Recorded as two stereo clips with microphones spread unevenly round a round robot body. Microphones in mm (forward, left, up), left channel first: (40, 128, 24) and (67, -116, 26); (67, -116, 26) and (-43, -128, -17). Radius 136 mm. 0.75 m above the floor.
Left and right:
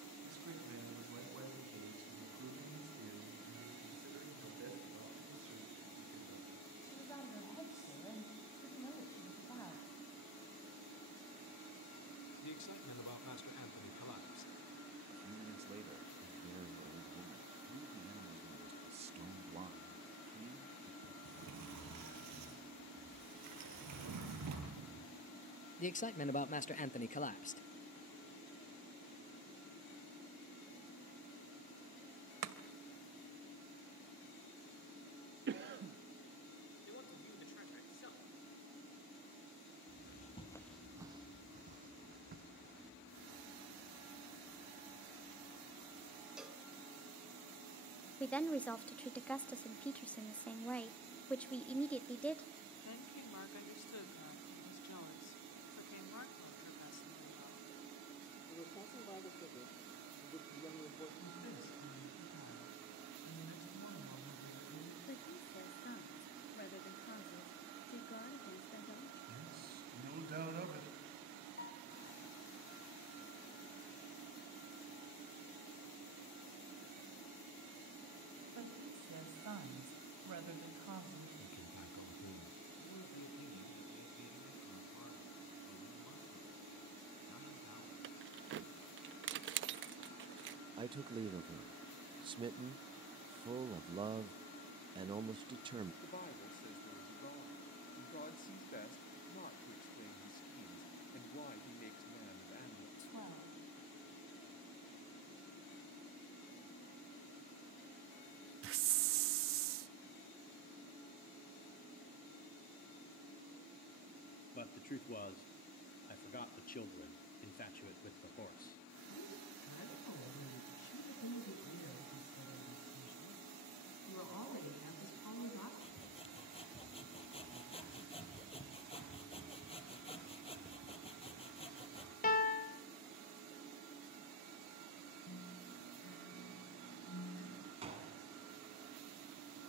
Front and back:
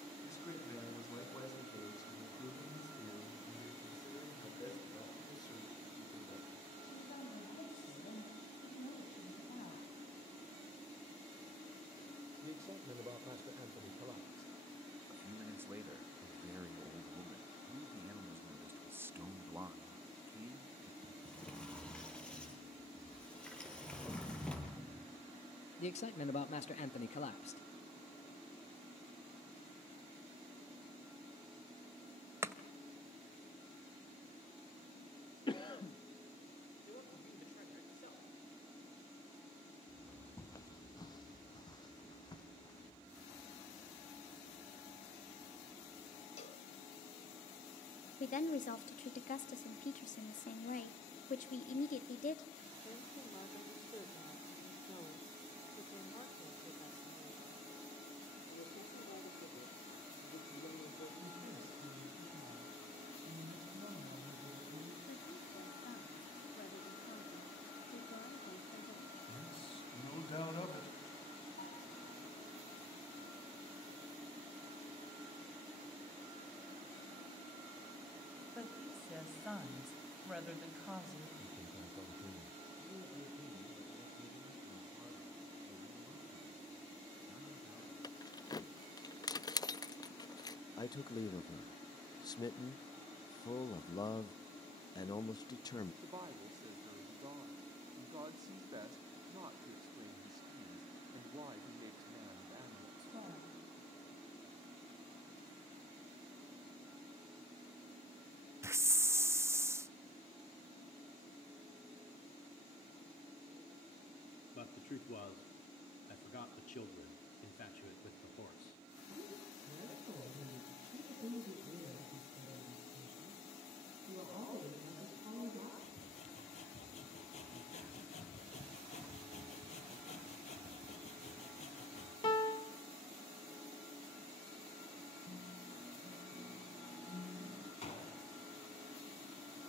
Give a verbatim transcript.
This great man was likewise engaged in improving his theory and in considering how best the optical search could be conducted. She was on her head, sir, and took notice she was about. The excitement about Master Anthony collapsed. A few minutes later, a very old woman, who the animals noticed was stone blind, came The excitement about Master Anthony collapsed. We then resolved to treat Augustus and Peterson the same way, which we immediately did. Then King Mark understood now, his cowards, became heartful to us. We were passing by the thicket, which was only a important place. Yes, no doubt of it. But he says signs rather than causes. I took leave of her, smitten, full of love, and almost determined. The Bible says there is a God, and God sees best not to explain his schemes and why he makes man of animals. Why? But the truth was, I forgot the children, infatuate with the horse. You are always have this falling rock.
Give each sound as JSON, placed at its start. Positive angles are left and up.
{"t": 0.2, "sound": "a man speaking", "azimuth_deg": -60, "distance_m": 9.0}
{"t": 6.8, "sound": "a woman speaking", "azimuth_deg": 20, "distance_m": 5.5}
{"t": 12.4, "sound": "a man speaking", "azimuth_deg": 115, "distance_m": 2.0}
{"t": 15.1, "sound": "a man speaking", "azimuth_deg": -140, "distance_m": 1.5}
{"t": 21.0, "sound": "a sliding door", "azimuth_deg": -75, "distance_m": 8.5}
{"t": 25.8, "sound": "a man speaking", "azimuth_deg": 50, "distance_m": 0.7}
{"t": 32.4, "sound": "chopping", "azimuth_deg": -105, "distance_m": 2.5}
{"t": 35.5, "sound": "a cough", "azimuth_deg": -50, "distance_m": 1.4}
{"t": 36.9, "sound": "a man speaking", "azimuth_deg": 60, "distance_m": 3.0}
{"t": 39.9, "sound": "footsteps", "azimuth_deg": 75, "distance_m": 1.1}
{"t": 46.4, "sound": "a cowbell", "azimuth_deg": 5, "distance_m": 1.8}
{"t": 48.2, "sound": "a woman speaking", "azimuth_deg": 15, "distance_m": 1.4}
{"t": 52.9, "sound": "a woman speaking", "azimuth_deg": 85, "distance_m": 1.7}
{"t": 58.5, "sound": "a woman speaking", "azimuth_deg": 20, "distance_m": 2.0}
{"t": 61.2, "sound": "a woman speaking", "azimuth_deg": 140, "distance_m": 6.0}
{"t": 65.1, "sound": "a woman speaking", "azimuth_deg": 50, "distance_m": 1.3}
{"t": 69.3, "sound": "a man speaking", "azimuth_deg": -35, "distance_m": 6.0}
{"t": 71.6, "sound": "a piano", "azimuth_deg": 55, "distance_m": 6.0}
{"t": 78.5, "sound": "a woman speaking", "azimuth_deg": -85, "distance_m": 4.5}
{"t": 81.4, "sound": "a man speaking", "azimuth_deg": 85, "distance_m": 2.0}
{"t": 82.8, "sound": "a man speaking", "azimuth_deg": 100, "distance_m": 7.0}
{"t": 88.0, "sound": "keys jangling", "azimuth_deg": -65, "distance_m": 0.6}
{"t": 90.8, "sound": "a man speaking", "azimuth_deg": -50, "distance_m": 0.5}
{"t": 96.0, "sound": "a woman speaking", "azimuth_deg": 150, "distance_m": 1.4}
{"t": 103.0, "sound": "a woman speaking", "azimuth_deg": 120, "distance_m": 6.0}
{"t": 108.6, "sound": "a hiss", "azimuth_deg": -120, "distance_m": 0.6}
{"t": 114.5, "sound": "a man speaking", "azimuth_deg": 45, "distance_m": 1.2}
{"t": 119.1, "sound": "a woman speaking", "azimuth_deg": 115, "distance_m": 9.5}
{"t": 125.8, "sound": "sawing", "azimuth_deg": 30, "distance_m": 4.0}
{"t": 132.2, "sound": "a piano", "azimuth_deg": 45, "distance_m": 1.0}
{"t": 135.3, "sound": "a guitar", "azimuth_deg": 60, "distance_m": 5.5}
{"t": 137.8, "sound": "a gunshot", "azimuth_deg": -20, "distance_m": 6.0}